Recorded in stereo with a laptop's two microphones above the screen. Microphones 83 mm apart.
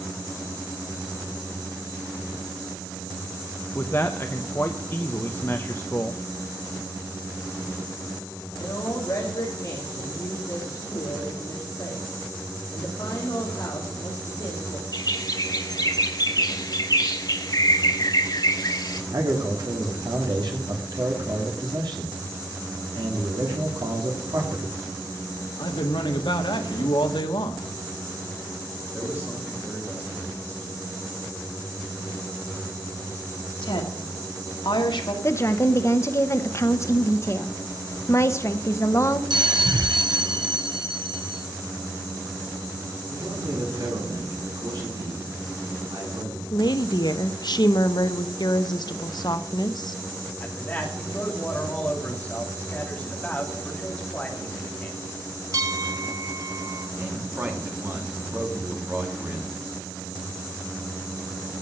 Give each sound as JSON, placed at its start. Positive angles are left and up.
{"t": 3.8, "sound": "a man speaking", "side_deg": 30, "distance_m": 0.6}
{"t": 8.6, "sound": "a woman speaking", "side_deg": 45, "distance_m": 2.5}
{"t": 14.9, "sound": "a bird", "side_deg": 55, "distance_m": 0.9}
{"t": 19.1, "sound": "a man speaking", "side_deg": -55, "distance_m": 2.5}
{"t": 25.6, "sound": "a man speaking", "side_deg": 75, "distance_m": 1.6}
{"t": 28.9, "sound": "a man speaking", "side_deg": -20, "distance_m": 3.5}
{"t": 33.6, "sound": "a woman speaking", "side_deg": 80, "distance_m": 1.8}
{"t": 35.2, "sound": "a woman speaking", "side_deg": 35, "distance_m": 0.9}
{"t": 39.3, "sound": "a bell", "side_deg": -70, "distance_m": 1.7}
{"t": 43.1, "sound": "a man speaking", "side_deg": -85, "distance_m": 7.5}
{"t": 46.5, "sound": "a woman speaking", "side_deg": 60, "distance_m": 0.7}
{"t": 50.4, "sound": "a man speaking", "side_deg": 15, "distance_m": 2.0}
{"t": 55.5, "sound": "a bell", "side_deg": -45, "distance_m": 0.8}
{"t": 57.0, "sound": "a man speaking", "side_deg": -30, "distance_m": 1.9}